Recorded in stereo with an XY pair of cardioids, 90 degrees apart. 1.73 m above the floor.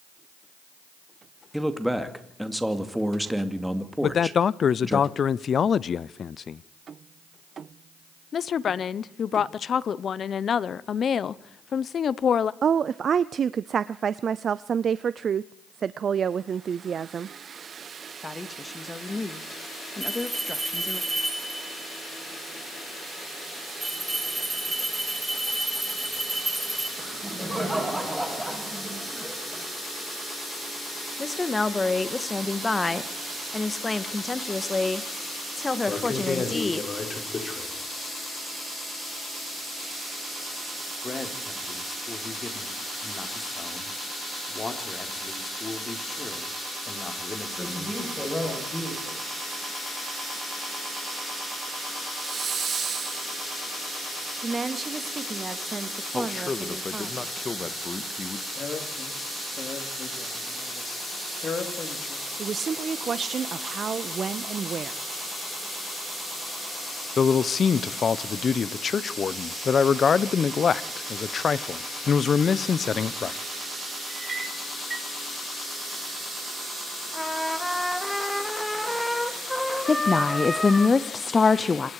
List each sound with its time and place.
1.5 s a man speaking: straight ahead, 2.5 m
4.0 s a man speaking: 55° left, 0.6 m
8.3 s a woman speaking: 55° left, 0.9 m
12.6 s a woman speaking: 55° right, 0.6 m
18.2 s a woman speaking: 25° left, 2 m
20.0 s a bell: 10° right, 9.5 m
27.0 s laughter: 10° right, 10 m
31.2 s a woman speaking: 25° left, 1.9 m
35.9 s a man speaking: 40° left, 6 m
41.0 s a man speaking: 35° left, 4 m
47.6 s a man speaking: 15° left, 9.5 m
52.1 s a hiss: 50° right, 1.1 m
54.4 s a woman speaking: 30° right, 2.5 m
56.1 s a man speaking: 30° left, 1.8 m
58.5 s a man speaking: 50° left, 4 m
62.4 s a woman speaking: 50° right, 1.3 m
67.2 s a man speaking: 50° left, 1.0 m
74.1 s a clink: 30° right, 5 m
77.1 s a trumpet: 5° left, 3 m
79.9 s a woman speaking: 35° left, 0.9 m